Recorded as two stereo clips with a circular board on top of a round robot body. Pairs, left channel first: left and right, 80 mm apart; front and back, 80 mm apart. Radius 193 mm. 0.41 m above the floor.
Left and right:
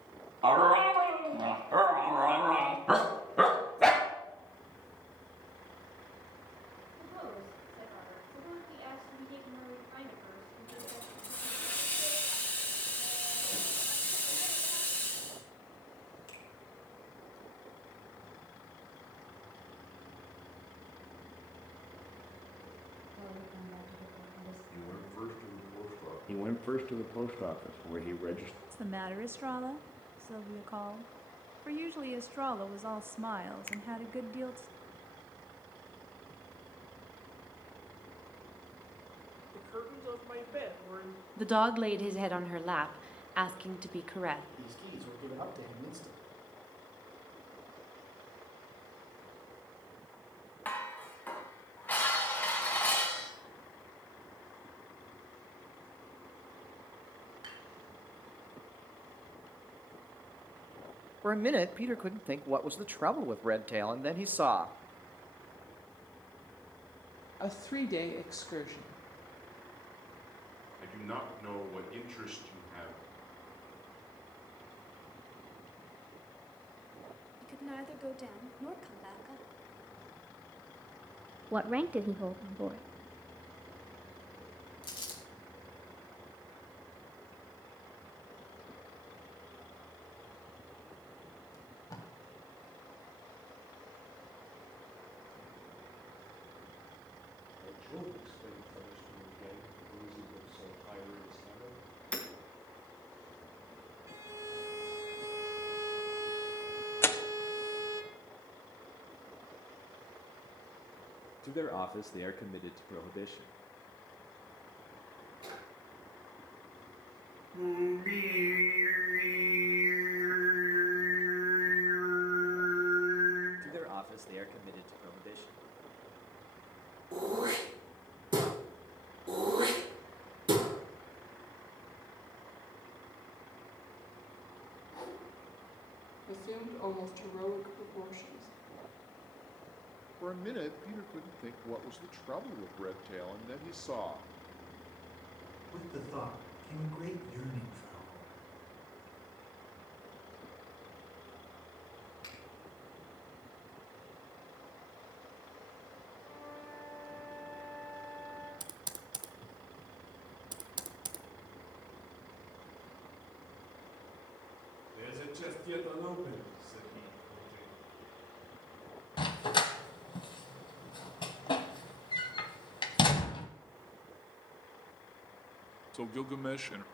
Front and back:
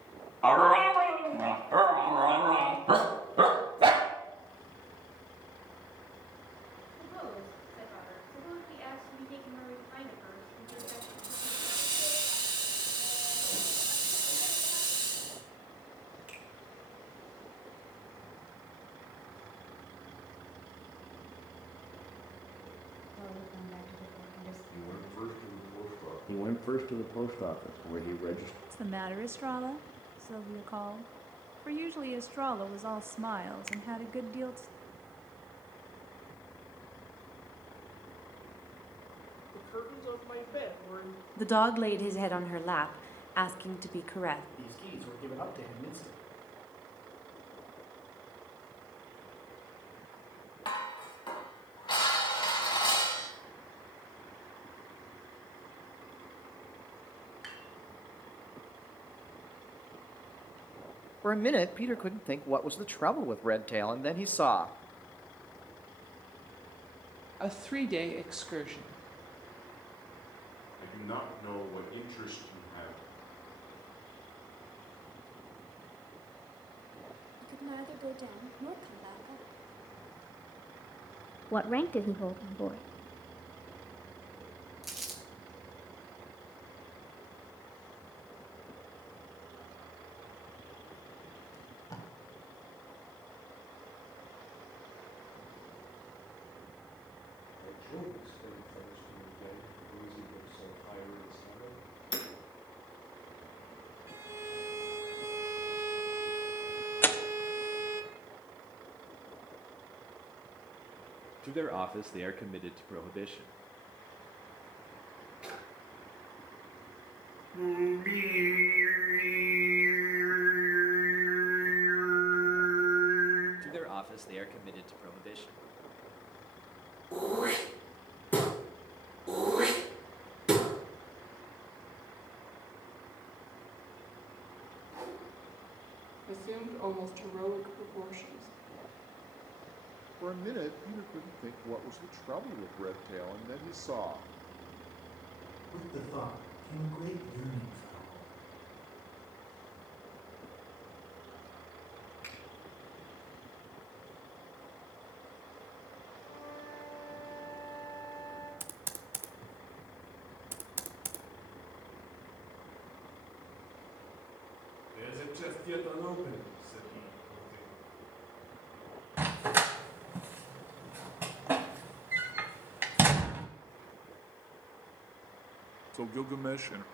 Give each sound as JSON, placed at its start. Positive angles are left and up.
{"t": 0.4, "sound": "a dog barking", "azimuth_deg": -75, "distance_m": 2.0}
{"t": 7.0, "sound": "a woman speaking", "azimuth_deg": -70, "distance_m": 10.0}
{"t": 10.7, "sound": "a hiss", "azimuth_deg": 160, "distance_m": 3.5}
{"t": 16.3, "sound": "a finger snap", "azimuth_deg": 110, "distance_m": 3.5}
{"t": 23.1, "sound": "a woman speaking", "azimuth_deg": -85, "distance_m": 2.5}
{"t": 24.7, "sound": "a man speaking", "azimuth_deg": 35, "distance_m": 5.0}
{"t": 26.3, "sound": "a man speaking", "azimuth_deg": 20, "distance_m": 1.3}
{"t": 28.6, "sound": "a woman speaking", "azimuth_deg": -135, "distance_m": 0.9}
{"t": 33.7, "sound": "a finger snap", "azimuth_deg": 65, "distance_m": 0.8}
{"t": 39.5, "sound": "a woman speaking", "azimuth_deg": -35, "distance_m": 2.5}
{"t": 41.4, "sound": "a woman speaking", "azimuth_deg": -30, "distance_m": 1.3}
{"t": 44.6, "sound": "a man speaking", "azimuth_deg": -65, "distance_m": 4.0}
{"t": 50.6, "sound": "dishes clattering", "azimuth_deg": 20, "distance_m": 3.0}
{"t": 57.4, "sound": "dishes clattering", "azimuth_deg": -90, "distance_m": 6.0}
{"t": 61.2, "sound": "a man speaking", "azimuth_deg": -45, "distance_m": 0.8}
{"t": 67.4, "sound": "a woman speaking", "azimuth_deg": 100, "distance_m": 1.2}
{"t": 70.8, "sound": "a man speaking", "azimuth_deg": -10, "distance_m": 6.0}
{"t": 77.4, "sound": "a woman speaking", "azimuth_deg": -175, "distance_m": 1.7}
{"t": 81.5, "sound": "a woman speaking", "azimuth_deg": -40, "distance_m": 0.8}
{"t": 84.8, "sound": "crumpling", "azimuth_deg": 95, "distance_m": 3.5}
{"t": 91.5, "sound": "tape being pulled", "azimuth_deg": 45, "distance_m": 2.5}
{"t": 97.6, "sound": "a man speaking", "azimuth_deg": -15, "distance_m": 2.5}
{"t": 102.1, "sound": "hammering", "azimuth_deg": 15, "distance_m": 4.0}
{"t": 104.1, "sound": "a violin", "azimuth_deg": -135, "distance_m": 1.7}
{"t": 107.0, "sound": "tearing paper", "azimuth_deg": 50, "distance_m": 1.5}
{"t": 111.4, "sound": "a man speaking", "azimuth_deg": 105, "distance_m": 1.0}
{"t": 115.4, "sound": "a drawer", "azimuth_deg": -100, "distance_m": 5.5}
{"t": 117.5, "sound": "singing", "azimuth_deg": -115, "distance_m": 4.0}
{"t": 123.6, "sound": "a man speaking", "azimuth_deg": -80, "distance_m": 1.6}
{"t": 127.1, "sound": "throat clearing", "azimuth_deg": -70, "distance_m": 6.5}
{"t": 129.3, "sound": "throat clearing", "azimuth_deg": -100, "distance_m": 7.0}
{"t": 134.9, "sound": "a whoosh", "azimuth_deg": 125, "distance_m": 2.5}
{"t": 136.3, "sound": "a woman speaking", "azimuth_deg": 130, "distance_m": 4.0}
{"t": 140.2, "sound": "a man speaking", "azimuth_deg": 170, "distance_m": 1.1}
{"t": 145.7, "sound": "a man speaking", "azimuth_deg": -5, "distance_m": 7.0}
{"t": 152.2, "sound": "a finger snap", "azimuth_deg": 60, "distance_m": 6.0}
{"t": 156.2, "sound": "a flute", "azimuth_deg": 25, "distance_m": 6.0}
{"t": 158.6, "sound": "typing on a keyboard", "azimuth_deg": -115, "distance_m": 0.8}
{"t": 164.9, "sound": "a man speaking", "azimuth_deg": -115, "distance_m": 6.5}
{"t": 169.2, "sound": "a dog barking", "azimuth_deg": 115, "distance_m": 0.9}
{"t": 175.9, "sound": "a man speaking", "azimuth_deg": 170, "distance_m": 0.9}